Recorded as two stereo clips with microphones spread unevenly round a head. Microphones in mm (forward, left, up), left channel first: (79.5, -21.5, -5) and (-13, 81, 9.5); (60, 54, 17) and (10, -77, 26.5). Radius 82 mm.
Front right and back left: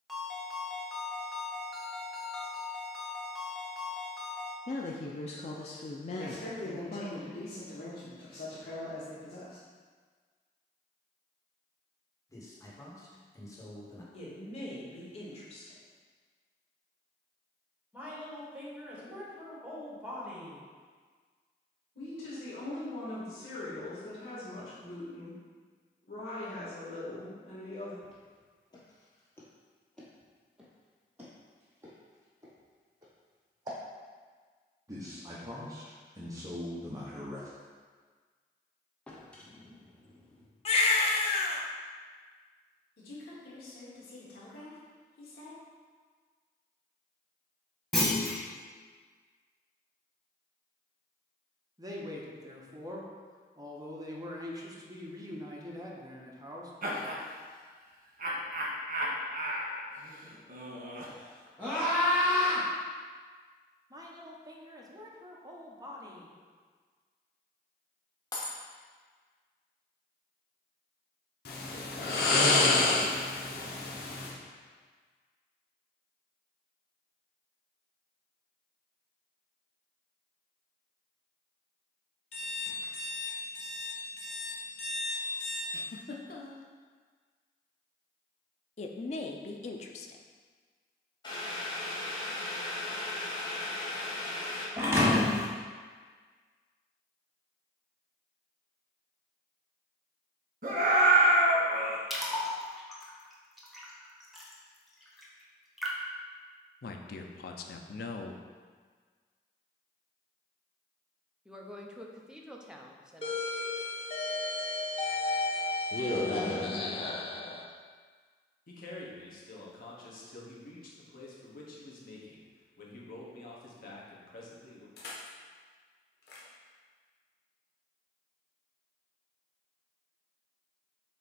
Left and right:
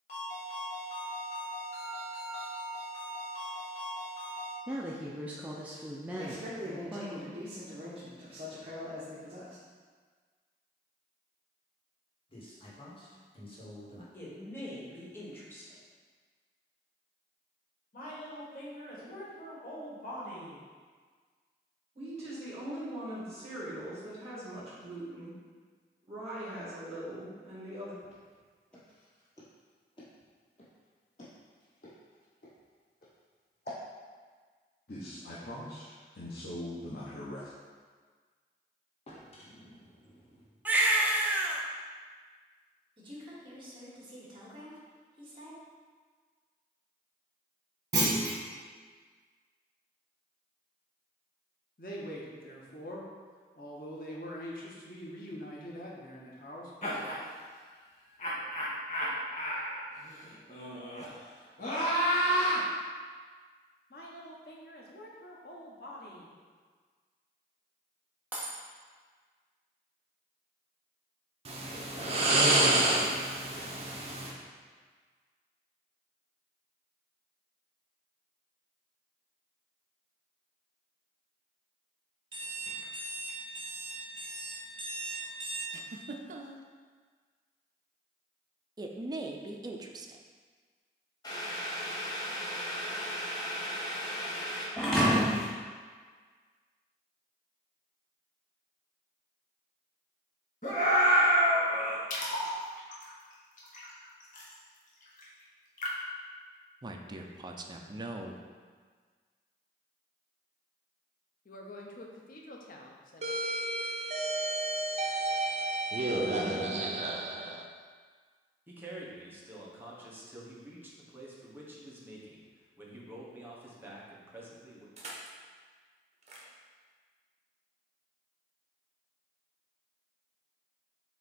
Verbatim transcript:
Now the Hebrews call this food manna. They certainly maintained a decent arrangement of such apparel as they possessed. This I promised, and so the map. It may be interesting. My little finger is worth her whole body. Wheat is the only one of the cereals that has much gluten. Rye has a little, and the other... This I promised, and so the matter rests. Did you come here, sir, to see the telegraph? He said. They waited, therefore, although they were anxious to be reunited at Merriment House. My little finger is worth her whole body. It may be interesting. My dear Podsnap, no. You are going to a cathedral town, said I. He carried me, still unconscious, till he reached the place for which he was making, when he rolled me off his back and presently would...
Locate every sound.
0.1 s a ringtone: 45° left, 1.4 m
4.7 s a woman speaking: 40° right, 0.6 m
6.2 s a man speaking: 65° right, 1.2 m
12.3 s a man speaking: 20° left, 1.9 m
14.1 s a woman speaking: 5° right, 2 m
17.9 s a woman speaking: 55° left, 2.5 m
21.9 s a woman speaking: 70° right, 2.5 m
28.0 s footsteps: 40° right, 2 m; by 33.8 s 80° left, 4.5 m
34.9 s a man speaking: 70° left, 1.0 m
39.1 s a drawer: 35° left, 1.3 m
40.6 s a baby crying: 45° right, 0.6 m
43.0 s a woman speaking: 60° right, 2 m
47.9 s a clunk: 145° right, 1.0 m
51.8 s a man speaking: 80° left, 1.1 m
56.8 s laughter: 120° left, 1.6 m
61.6 s a scream: 55° left, 1.9 m
63.9 s a woman speaking: 75° left, 1.1 m
68.3 s breaking glass: 65° right, 1.1 m
71.5 s snoring: 70° right, 1.0 m
82.3 s an alarm clock: 80° right, 1.4 m
85.7 s a giggle: 85° right, 0.6 m
88.8 s a woman speaking: 70° right, 0.5 m
91.2 s boiling: 10° left, 2 m
94.8 s a thud: 160° left, 1.1 m
100.6 s a scream: 115° left, 2.0 m
102.1 s a splash: 45° left, 1.3 m
106.8 s a man speaking: 55° right, 0.6 m
111.5 s a woman speaking: 50° left, 0.9 m
113.2 s a doorbell: 85° right, 0.7 m
118.7 s a man speaking: 35° right, 1.5 m
125.0 s crushing: 75° right, 1.3 m